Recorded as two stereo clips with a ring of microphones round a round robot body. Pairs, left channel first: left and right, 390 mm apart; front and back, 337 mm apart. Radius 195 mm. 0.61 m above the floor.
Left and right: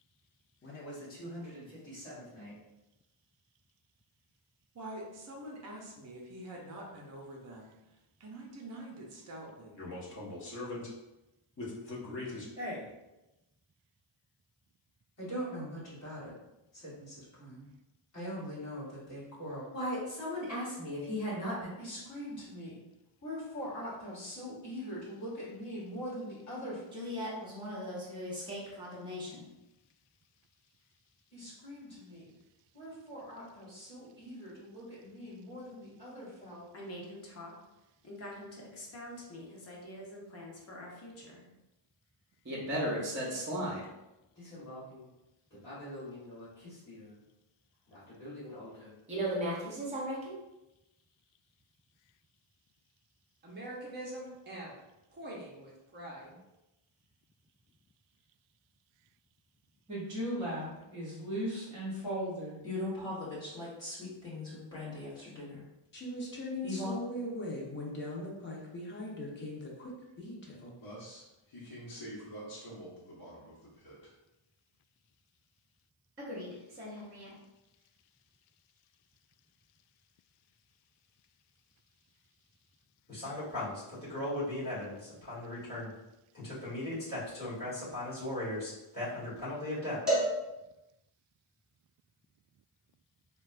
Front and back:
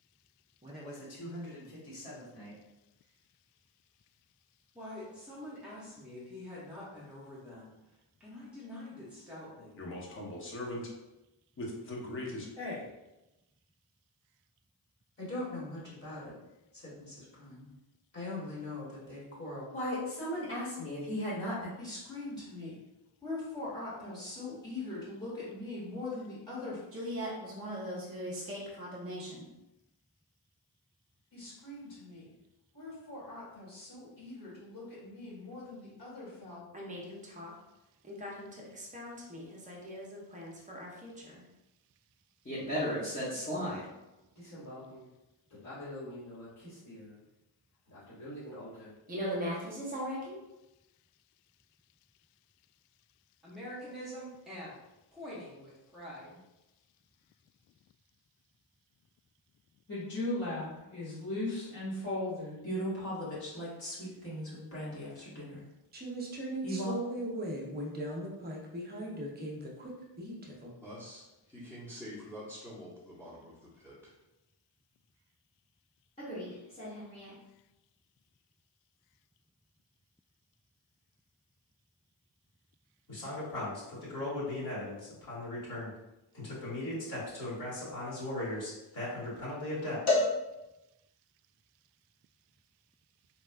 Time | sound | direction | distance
0.6 | a man speaking | 130° left | 0.6 m
4.8 | a woman speaking | 95° right | 0.6 m
9.8 | a man speaking | 40° left | 0.8 m
12.6 | a man speaking | 55° left | 1.1 m
15.2 | a woman speaking | 50° left | 1.9 m
19.7 | a woman speaking | 45° left | 1.8 m
21.8 | a woman speaking | 75° left | 1.4 m
26.9 | a woman speaking | 160° right | 0.9 m
31.3 | a woman speaking | 15° left | 2.0 m
36.7 | a woman speaking | 120° left | 0.7 m
42.5 | a man speaking | 50° right | 0.7 m
44.4 | a man speaking | 15° left | 1.6 m
49.1 | a woman speaking | 145° right | 0.7 m
53.4 | a woman speaking | 90° right | 0.6 m
59.9 | a woman speaking | 20° right | 1.1 m
62.6 | a woman speaking | 15° left | 1.2 m
65.9 | a woman speaking | 135° left | 0.6 m
70.8 | a man speaking | 85° left | 1.0 m
76.2 | a woman speaking | 55° right | 0.8 m
83.1 | a man speaking | 25° left | 1.8 m
90.1 | a cowbell | straight ahead | 1.6 m